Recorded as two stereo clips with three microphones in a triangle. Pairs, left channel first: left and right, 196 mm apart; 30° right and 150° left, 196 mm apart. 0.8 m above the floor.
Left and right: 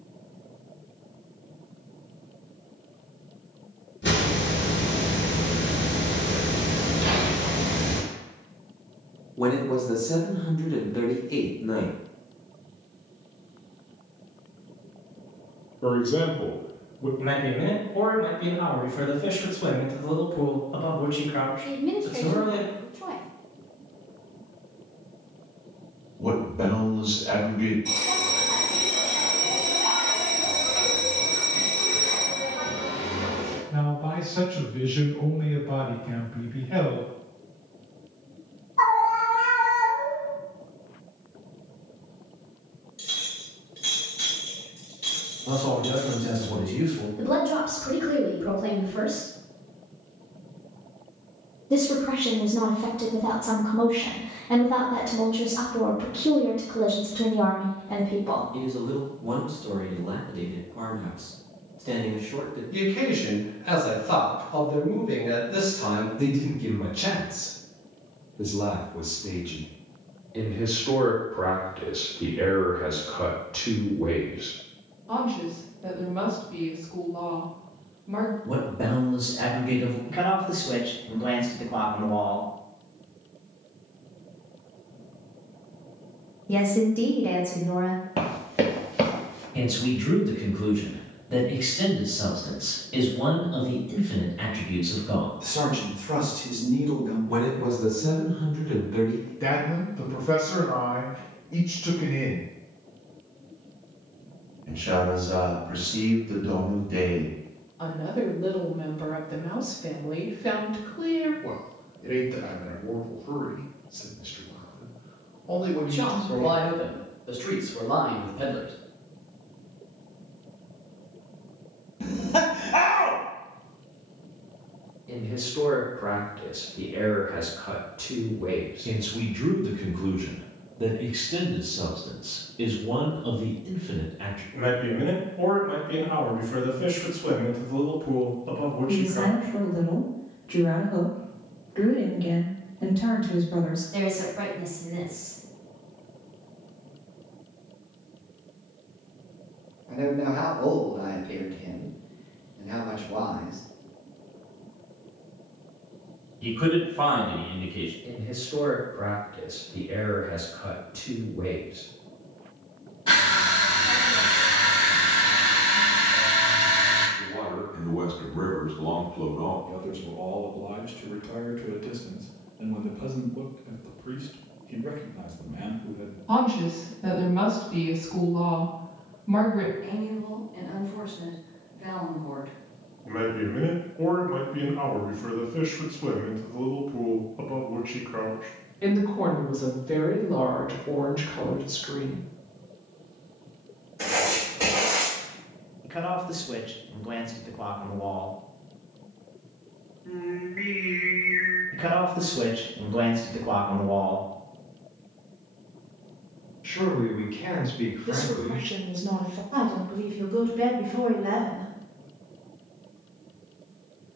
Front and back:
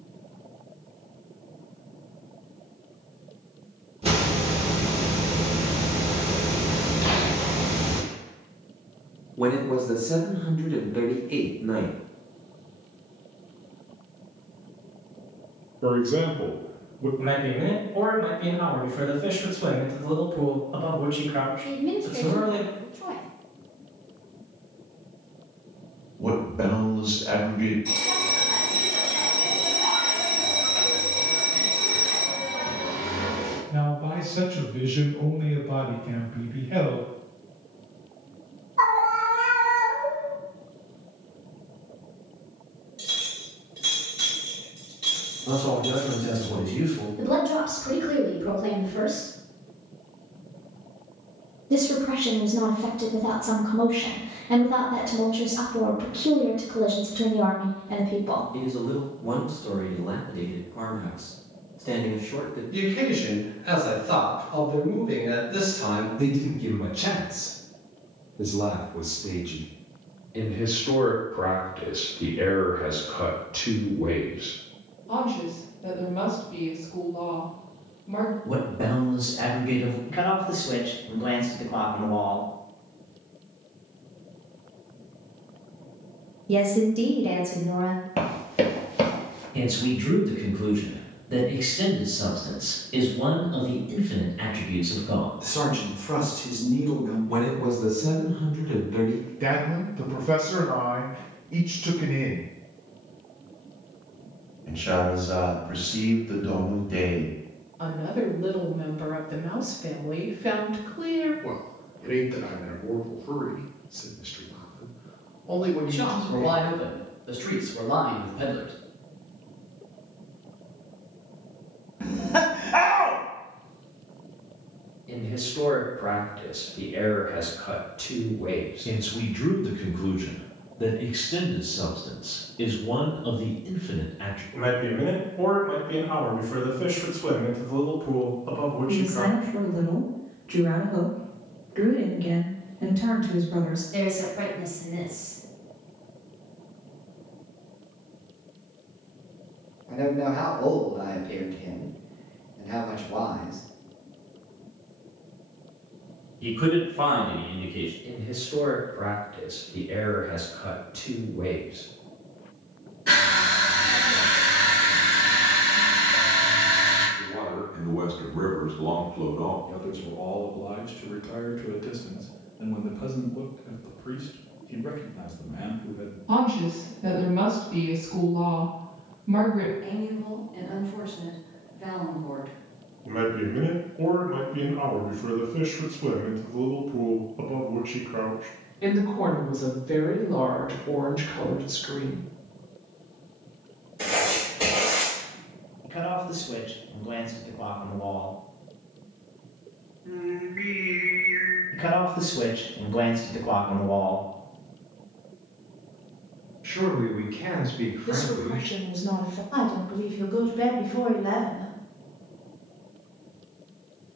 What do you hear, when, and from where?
4.0 s a hiss: 95° left, 0.7 m
7.0 s a gunshot: 100° right, 0.8 m
9.4 s a man speaking: 85° left, 0.6 m
15.8 s a man speaking: 140° left, 0.5 m
17.2 s a man speaking: 120° left, 1.2 m
21.6 s a woman speaking: 175° right, 1.0 m
26.2 s a man speaking: 140° right, 1.1 m
27.9 s a bell: 135° left, 1.0 m
33.7 s a man speaking: 175° right, 1.5 m
38.8 s a scream: 125° left, 0.7 m
43.0 s a clink: 125° left, 0.9 m
45.5 s a man speaking: 140° right, 1.2 m
47.2 s a woman speaking: 170° right, 1.3 m
51.7 s a woman speaking: 170° left, 0.8 m
58.5 s a man speaking: 95° right, 1.1 m
62.7 s a man speaking: 125° left, 1.3 m
66.2 s a man speaking: 160° right, 0.8 m
70.3 s a man speaking: 175° left, 1.1 m
75.1 s a woman speaking: 15° right, 0.8 m
78.5 s a man speaking: 165° right, 1.2 m
80.1 s a man speaking: 30° left, 0.7 m
86.5 s a woman speaking: 160° left, 0.6 m
88.2 s running footsteps: 50° right, 0.9 m; by 89.4 s 25° left, 1.0 m
89.5 s a man speaking: 175° right, 1.5 m
95.4 s a man speaking: 105° right, 0.9 m
97.3 s a man speaking: 160° right, 1.6 m
99.4 s a man speaking: 155° left, 0.6 m
104.7 s a man speaking: 115° right, 1.3 m
107.8 s a woman speaking: 140° left, 1.0 m
111.4 s a man speaking: 50° left, 0.9 m
115.9 s a man speaking: 145° left, 1.1 m
122.0 s laughter: 45° left, 0.5 m
125.1 s a man speaking: 20° right, 1.1 m
128.8 s a man speaking: 60° right, 0.5 m
134.5 s a man speaking: 105° right, 1.1 m
138.9 s a woman speaking: 140° left, 1.1 m
143.9 s a woman speaking: 165° right, 1.5 m
149.9 s a man speaking: 65° right, 0.8 m
156.4 s a man speaking: 170° right, 1.7 m
158.0 s a man speaking: 165° right, 1.6 m
163.1 s crushing: 145° left, 1.4 m
167.2 s a man speaking: 100° left, 0.9 m
169.6 s a man speaking: 95° right, 0.8 m
176.3 s a woman speaking: 170° right, 1.7 m
179.8 s a woman speaking: 110° right, 1.0 m
183.1 s a man speaking: 170° right, 0.5 m
188.8 s a woman speaking: 10° left, 0.8 m
194.0 s writing: 155° right, 1.4 m
195.8 s a man speaking: straight ahead, 0.5 m
200.1 s singing: 130° left, 0.7 m
201.7 s a man speaking: 40° right, 0.5 m
206.6 s a man speaking: 125° left, 0.8 m
208.1 s a woman speaking: 45° right, 0.6 m
209.5 s a woman speaking: 90° right, 0.8 m